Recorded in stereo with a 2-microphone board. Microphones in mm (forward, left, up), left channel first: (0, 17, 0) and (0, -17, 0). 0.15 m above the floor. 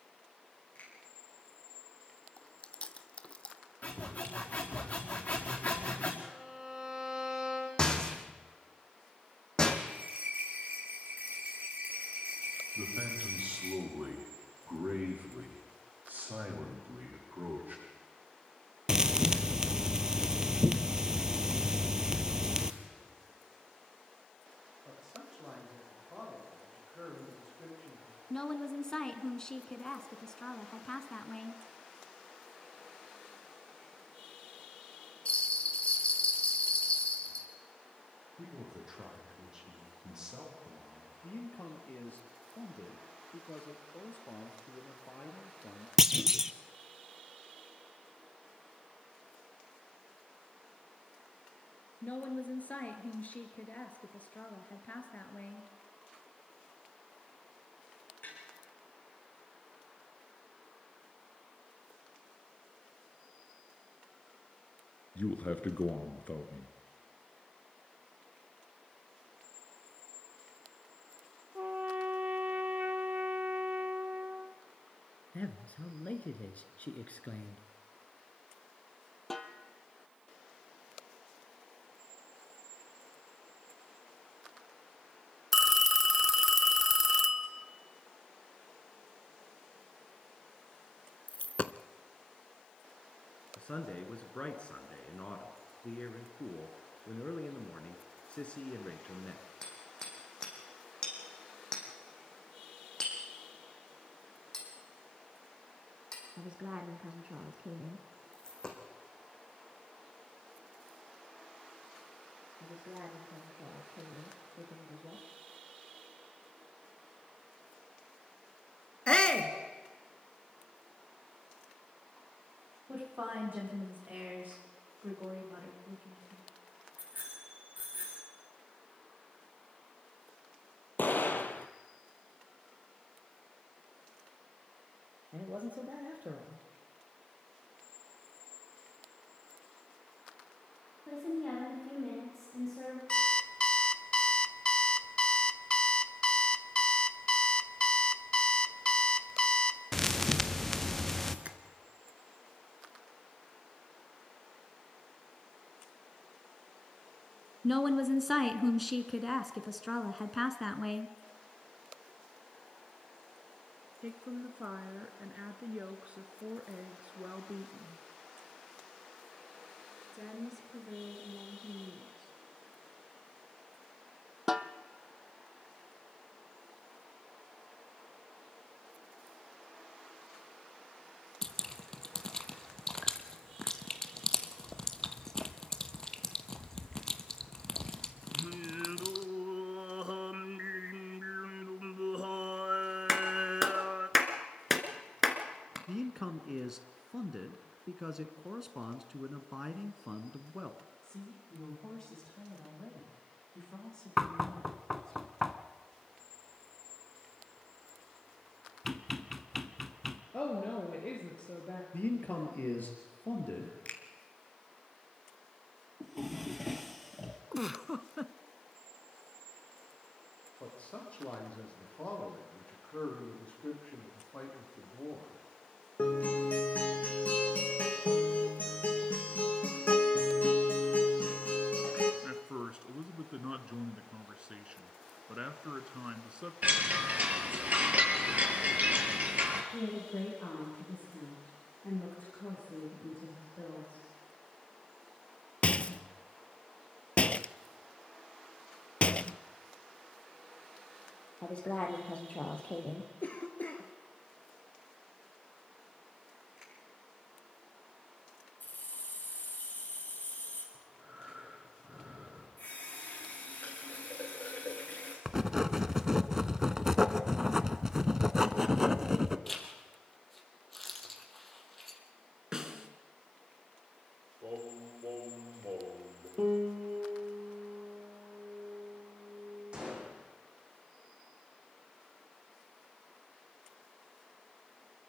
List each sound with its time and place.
0.8 s a finger snap: 55° left (ahead or behind), 8 m
2.4 s chewing: 40° left (ahead or behind), 1.0 m
3.8 s sawing: 45° left (ahead or behind), 4.5 m
6.2 s a violin: 20° right (ahead or behind), 5.5 m
7.8 s a rattle: 20° left (ahead or behind), 2.5 m
9.9 s a bell: 65° right (ahead or behind), 4 m
12.8 s a man speaking: 70° right (ahead or behind), 8 m
18.9 s a thud: 20° right (ahead or behind), 1.1 m
24.9 s a man speaking: 10° right (ahead or behind), 9.5 m
28.3 s a woman speaking: 20° left (ahead or behind), 1.7 m
35.2 s a bell: 40° left (ahead or behind), 1.9 m
38.4 s a man speaking: 20° right (ahead or behind), 7 m
41.2 s a man speaking: 60° left (ahead or behind), 4 m
46.0 s a clunk: 10° right (ahead or behind), 0.7 m
52.0 s a woman speaking: 55° left (ahead or behind), 2.5 m
58.2 s tapping: 65° left (ahead or behind), 9.5 m
65.2 s a man speaking: 50° left (ahead or behind), 1.7 m
71.5 s a trumpet: 50° right (ahead or behind), 0.7 m
75.3 s a man speaking: 50° left (ahead or behind), 1.6 m
79.3 s a snare drum: 5° left (ahead or behind), 1.8 m
85.5 s a phone ringing: 5° right (ahead or behind), 0.9 m
91.3 s a dropped coin: 45° left (ahead or behind), 0.5 m
93.6 s a man speaking: 40° left (ahead or behind), 1.9 m
99.6 s hammering: 25° left (ahead or behind), 4.5 m
106.4 s a woman speaking: 35° right (ahead or behind), 1.3 m
108.3 s a dropped coin: 30° left (ahead or behind), 3.5 m
112.6 s a woman speaking: 55° right (ahead or behind), 3.5 m
119.1 s a shout: 35° left (ahead or behind), 1.7 m
122.9 s a woman speaking: 60° right (ahead or behind), 8.5 m
127.0 s a bicycle bell: 65° right (ahead or behind), 9.5 m
131.0 s an explosion: 75° left (ahead or behind), 1.3 m
135.3 s a man speaking: 45° right (ahead or behind), 4 m
141.1 s a woman speaking: 10° left (ahead or behind), 8 m
143.1 s an alarm clock: 35° left (ahead or behind), 0.7 m
149.9 s a thud: 10° left (ahead or behind), 1.6 m
151.4 s tapping: 45° right (ahead or behind), 1.4 m
157.6 s a woman speaking: centre (ahead or behind), 1.3 m
164.0 s a woman speaking: 45° right (ahead or behind), 1.6 m
170.1 s a woman speaking: centre (ahead or behind), 2.5 m
174.5 s a snare drum: 10° right (ahead or behind), 0.9 m
181.4 s dripping: 20° left (ahead or behind), 1.0 m
188.3 s singing: 25° right (ahead or behind), 0.8 m
193.1 s a clap: centre (ahead or behind), 2.0 m
195.9 s a man speaking: 15° right (ahead or behind), 1.2 m
201.0 s a woman speaking: 25° left (ahead or behind), 8.5 m
204.2 s knocking: 5° left (ahead or behind), 0.9 m
210.3 s a woman speaking: 40° left (ahead or behind), 3.5 m
211.9 s a man speaking: 65° left (ahead or behind), 3.5 m
213.8 s a finger snap: 45° left (ahead or behind), 2 m
216.0 s a drawer: 5° right (ahead or behind), 1.9 m
217.5 s a giggle: 5° right (ahead or behind), 0.5 m
220.6 s a man speaking: 45° left (ahead or behind), 6.5 m
226.0 s a guitar: 55° left (ahead or behind), 4 m
232.2 s a man speaking: 30° right (ahead or behind), 1.5 m
236.6 s a chime: 55° right (ahead or behind), 3 m
239.7 s a woman speaking: 65° left (ahead or behind), 8 m
245.6 s a rattle: 40° left (ahead or behind), 0.5 m
251.4 s a woman speaking: 40° left (ahead or behind), 4 m
253.2 s a cough: 55° left (ahead or behind), 2 m
256.6 s a finger snap: 25° right (ahead or behind), 7 m
258.6 s keys jangling: 70° left (ahead or behind), 3.5 m
260.7 s breathing: 45° right (ahead or behind), 8 m
262.6 s a running tap: 65° left (ahead or behind), 8.5 m
265.2 s writing: 20° right (ahead or behind), 0.8 m
269.5 s a zipper: centre (ahead or behind), 3 m
272.5 s a snare drum: 20° right (ahead or behind), 2 m
274.4 s singing: 85° right, 9 m
276.4 s a piano: 35° right (ahead or behind), 3 m
279.7 s a gunshot: 30° right (ahead or behind), 5 m